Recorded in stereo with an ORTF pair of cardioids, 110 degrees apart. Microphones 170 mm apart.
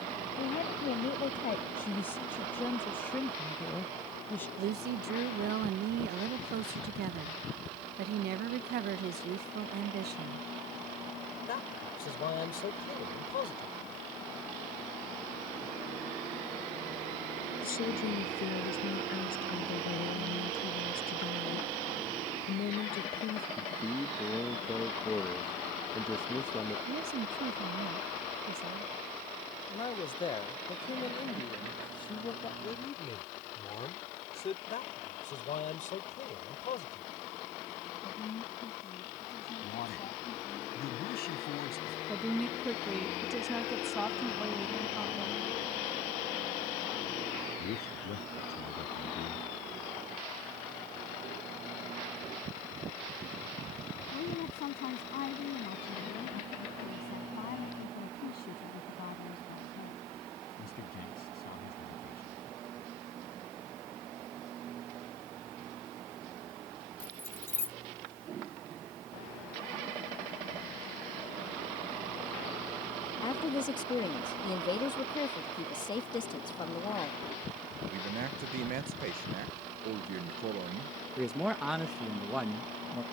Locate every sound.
0.4 s a woman speaking: 50° left
1.8 s a woman speaking: 10° left
4.6 s a woman speaking: 70° right
11.4 s a man speaking: 60° left
17.6 s a woman speaking: 60° left
23.6 s a man speaking: 10° left
26.9 s a woman speaking: 60° right
29.7 s a man speaking: 30° left
32.6 s a man speaking: 35° left
34.7 s a man speaking: 50° left
38.0 s a woman speaking: 40° left
39.6 s a man speaking: 65° left
42.1 s a woman speaking: straight ahead
47.6 s a man speaking: 70° left
54.1 s a woman speaking: 65° left
60.6 s a man speaking: 65° left
67.0 s keys jangling: 15° left
73.2 s a woman speaking: 25° left
77.9 s a man speaking: 60° right
81.2 s a man speaking: 5° right